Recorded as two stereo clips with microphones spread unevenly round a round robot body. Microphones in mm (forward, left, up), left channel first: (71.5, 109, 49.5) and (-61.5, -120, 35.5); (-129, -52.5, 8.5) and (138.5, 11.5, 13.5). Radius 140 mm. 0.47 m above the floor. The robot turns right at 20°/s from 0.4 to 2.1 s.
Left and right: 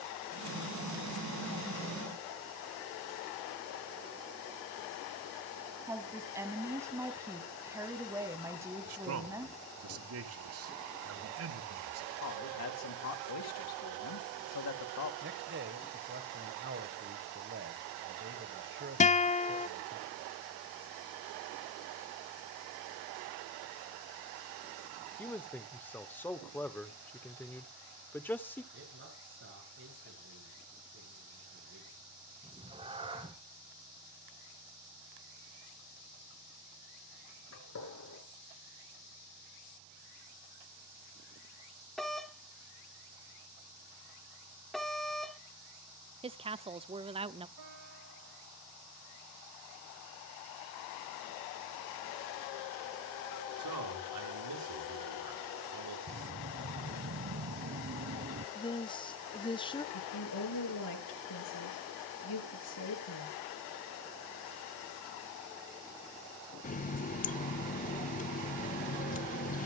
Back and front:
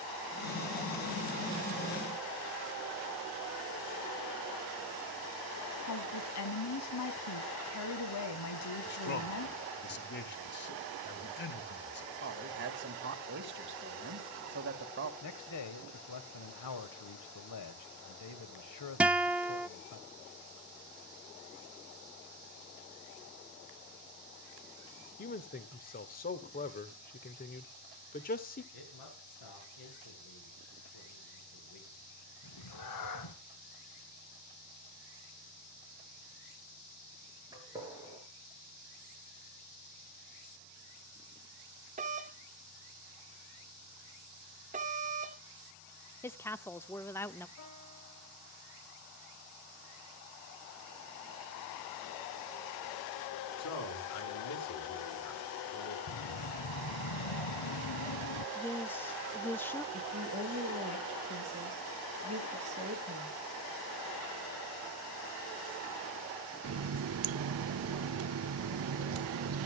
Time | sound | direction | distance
5.9 | a woman speaking | 160° left | 3 m
8.8 | a man speaking | 125° right | 2 m
12.2 | a man speaking | 60° left | 2.5 m
15.2 | a man speaking | 165° right | 2.5 m
19.0 | a guitar | 95° left | 0.7 m
25.2 | a man speaking | 145° left | 1.6 m
28.7 | a man speaking | 165° right | 9 m
32.4 | a cat meowing | 170° left | 2.5 m
37.5 | a gunshot | 90° left | 9 m
42.0 | a doorbell | 30° right | 1.3 m
46.2 | a woman speaking | 100° right | 0.7 m
47.6 | a piano | 130° right | 10 m
53.6 | a man speaking | 135° right | 8 m
56.1 | a whoosh | 170° right | 1.0 m
58.5 | a woman speaking | 120° left | 0.9 m
59.9 | a woman speaking | 80° left | 8.5 m
66.6 | a running tap | 5° left | 0.5 m